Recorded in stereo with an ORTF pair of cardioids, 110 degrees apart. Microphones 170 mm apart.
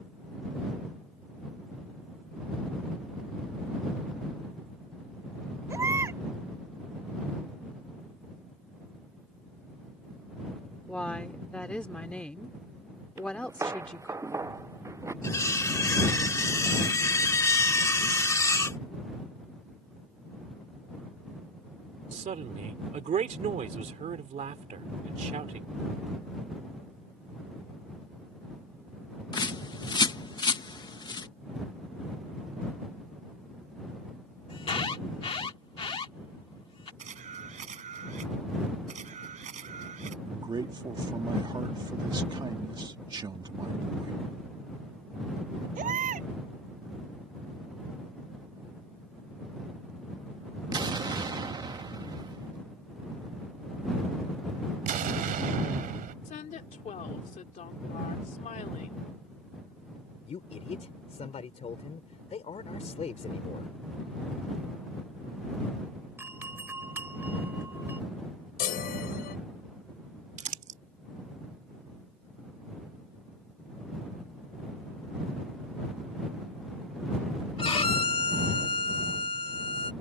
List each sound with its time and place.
5.7 s a baby crying: 15° right
10.9 s a woman speaking: 5° left
13.2 s footsteps: 15° right
15.2 s cutlery clinking: 20° left
22.1 s a man speaking: 45° right
29.3 s a bird: 25° left
34.5 s an alarm: 30° left
37.0 s a camera shutter: 45° right
40.2 s a man speaking: 25° right
45.8 s a baby crying: 50° right
50.7 s an explosion: 25° right
54.9 s an explosion: 55° right
56.2 s a woman speaking: 45° left
60.3 s a man speaking: 40° left
66.2 s a doorbell: 15° right
68.6 s a chime: 60° left
70.4 s crumpling: 45° right
77.6 s a violin: 35° left